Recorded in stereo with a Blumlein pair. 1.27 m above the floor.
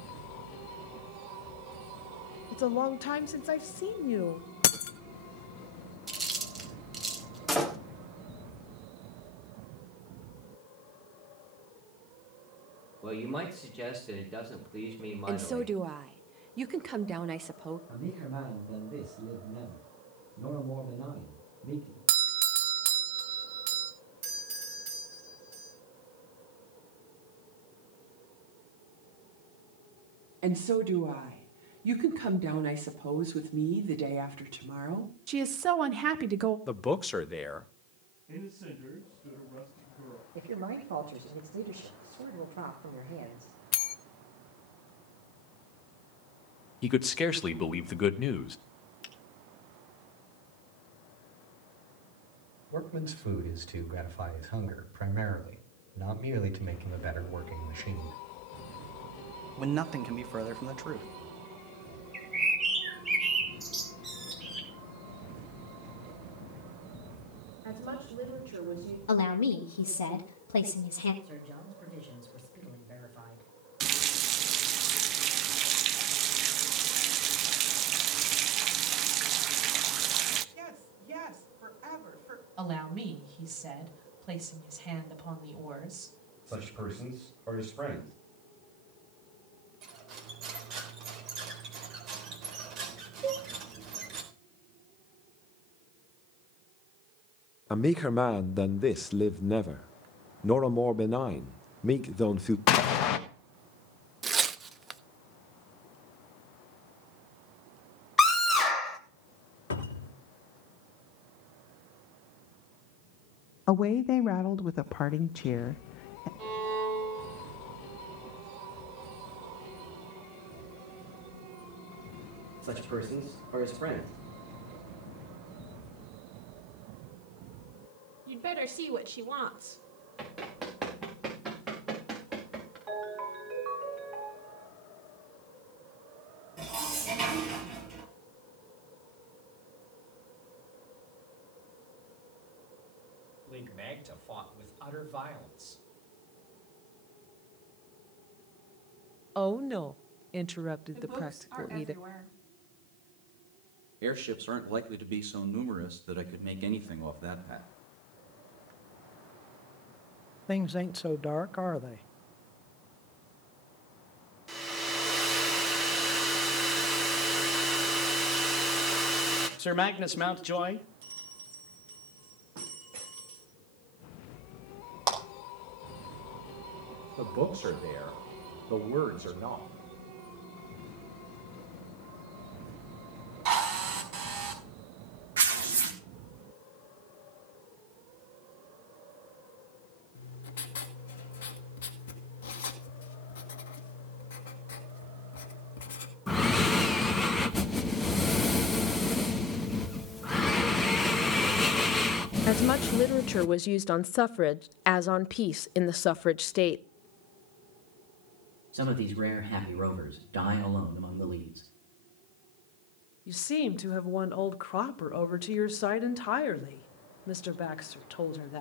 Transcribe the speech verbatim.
It's a long time since I've seen you. Well, you might suggest that it doesn't please me mightily. And so do I. You can come down, I suppose. A meeker man than this lived never, nor a more benign, meekly. And so do I. You can come down, I suppose, with me the day after tomorrow. She is so unhappy to go. The books are there. In the center stood a rusty girl. If your mind falters in its leadership, the sword will drop from your hands. He could scarcely believe the good news. Workman's food is to gratify his hunger, primarily, not merely to make him a better working machine. When nothing can be further from the truth. As much literature was used. Allow me, he said, placing his hand. Sir John's provisions were speedily verified. Yes, yes, forever, for. Allow me, he said, placing his hand upon the oars. Such persons are his friends. A meeker man than this lived never, nor a more benign, meek than fu. Away they rattled with a parting cheer. Such persons are his friends. You'd better see what she wants. Link Magda fought with utter violence. Oh no, interrupted the, the practical Edith. Airships aren't likely to be so numerous that I could make anything off that path. Things ain't so dark, are they? Sir Magnus Mountjoy? The books are there. The words are not. As much literature was used on suffrage as on peace in the suffrage state. Some of these rare, happy rovers die alone among the leaves. You seem to have won old Cropper over to your side entirely, Mister Baxter told her that.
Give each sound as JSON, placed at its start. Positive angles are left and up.
{"t": 2.5, "sound": "a woman speaking", "azimuth_deg": 55, "distance_m": 0.8}
{"t": 4.6, "sound": "breaking glass", "azimuth_deg": 50, "distance_m": 1.0}
{"t": 6.1, "sound": "chewing", "azimuth_deg": -10, "distance_m": 4.5}
{"t": 7.5, "sound": "a door slam", "azimuth_deg": 0, "distance_m": 1.9}
{"t": 13.0, "sound": "a man speaking", "azimuth_deg": -15, "distance_m": 4.0}
{"t": 15.3, "sound": "a woman speaking", "azimuth_deg": -20, "distance_m": 1.3}
{"t": 17.9, "sound": "a man speaking", "azimuth_deg": -45, "distance_m": 9.5}
{"t": 22.1, "sound": "a doorbell", "azimuth_deg": -50, "distance_m": 1.0}
{"t": 24.2, "sound": "a doorbell", "azimuth_deg": -50, "distance_m": 6.0}
{"t": 30.4, "sound": "a woman speaking", "azimuth_deg": -55, "distance_m": 2.5}
{"t": 35.3, "sound": "a woman speaking", "azimuth_deg": -35, "distance_m": 1.6}
{"t": 36.7, "sound": "a man speaking", "azimuth_deg": 15, "distance_m": 0.9}
{"t": 38.3, "sound": "a man speaking", "azimuth_deg": -35, "distance_m": 8.0}
{"t": 40.4, "sound": "a man speaking", "azimuth_deg": -60, "distance_m": 2.0}
{"t": 43.7, "sound": "a bell", "azimuth_deg": 35, "distance_m": 0.9}
{"t": 46.8, "sound": "a man speaking", "azimuth_deg": 25, "distance_m": 1.3}
{"t": 49.0, "sound": "a finger snap", "azimuth_deg": 35, "distance_m": 2.0}
{"t": 52.7, "sound": "a man speaking", "azimuth_deg": -60, "distance_m": 4.5}
{"t": 59.6, "sound": "a man speaking", "azimuth_deg": -25, "distance_m": 1.4}
{"t": 62.1, "sound": "a bird", "azimuth_deg": -10, "distance_m": 4.0}
{"t": 67.6, "sound": "a woman speaking", "azimuth_deg": -60, "distance_m": 3.0}
{"t": 69.1, "sound": "a woman speaking", "azimuth_deg": 60, "distance_m": 1.7}
{"t": 71.2, "sound": "a man speaking", "azimuth_deg": -20, "distance_m": 6.0}
{"t": 73.8, "sound": "a running tap", "azimuth_deg": -35, "distance_m": 0.6}
{"t": 80.5, "sound": "a woman speaking", "azimuth_deg": -55, "distance_m": 5.0}
{"t": 82.6, "sound": "a woman speaking", "azimuth_deg": -25, "distance_m": 7.5}
{"t": 86.5, "sound": "a man speaking", "azimuth_deg": -15, "distance_m": 7.0}
{"t": 89.8, "sound": "cutlery clinking", "azimuth_deg": -35, "distance_m": 3.5}
{"t": 93.2, "sound": "a cowbell", "azimuth_deg": -25, "distance_m": 4.0}
{"t": 97.7, "sound": "a man speaking", "azimuth_deg": 10, "distance_m": 0.9}
{"t": 102.7, "sound": "an explosion", "azimuth_deg": 40, "distance_m": 1.3}
{"t": 104.2, "sound": "tearing paper", "azimuth_deg": -15, "distance_m": 0.7}
{"t": 108.2, "sound": "a scream", "azimuth_deg": 15, "distance_m": 3.0}
{"t": 109.7, "sound": "a cupboard door", "azimuth_deg": 65, "distance_m": 1.9}
{"t": 113.7, "sound": "a woman speaking", "azimuth_deg": 35, "distance_m": 0.6}
{"t": 116.4, "sound": "a violin", "azimuth_deg": -35, "distance_m": 3.0}
{"t": 122.6, "sound": "a man speaking", "azimuth_deg": -60, "distance_m": 4.0}
{"t": 128.3, "sound": "a woman speaking", "azimuth_deg": -65, "distance_m": 1.7}
{"t": 130.2, "sound": "running footsteps", "azimuth_deg": -15, "distance_m": 5.0}
{"t": 132.9, "sound": "a ringtone", "azimuth_deg": -30, "distance_m": 6.5}
{"t": 136.6, "sound": "dishes clattering", "azimuth_deg": -10, "distance_m": 8.5}
{"t": 143.5, "sound": "a man speaking", "azimuth_deg": -25, "distance_m": 7.5}
{"t": 149.3, "sound": "a woman speaking", "azimuth_deg": -5, "distance_m": 0.7}
{"t": 150.9, "sound": "a woman speaking", "azimuth_deg": -20, "distance_m": 8.5}
{"t": 154.0, "sound": "a man speaking", "azimuth_deg": -55, "distance_m": 1.7}
{"t": 160.5, "sound": "a man speaking", "azimuth_deg": 10, "distance_m": 0.6}
{"t": 164.5, "sound": "a hair dryer", "azimuth_deg": -10, "distance_m": 2.5}
{"t": 169.6, "sound": "a man speaking", "azimuth_deg": 35, "distance_m": 1.9}
{"t": 171.0, "sound": "a bell", "azimuth_deg": -55, "distance_m": 5.0}
{"t": 175.1, "sound": "a clap", "azimuth_deg": -35, "distance_m": 4.5}
{"t": 177.2, "sound": "a man speaking", "azimuth_deg": -55, "distance_m": 1.6}
{"t": 183.4, "sound": "a drill", "azimuth_deg": -40, "distance_m": 5.0}
{"t": 185.4, "sound": "tearing paper", "azimuth_deg": -65, "distance_m": 1.9}
{"t": 190.2, "sound": "writing", "azimuth_deg": 60, "distance_m": 1.8}
{"t": 196.3, "sound": "breathing", "azimuth_deg": 10, "distance_m": 1.2}
{"t": 202.5, "sound": "a woman speaking", "azimuth_deg": 40, "distance_m": 0.5}
{"t": 208.7, "sound": "a man speaking", "azimuth_deg": -65, "distance_m": 3.0}
{"t": 213.3, "sound": "a woman speaking", "azimuth_deg": 45, "distance_m": 1.3}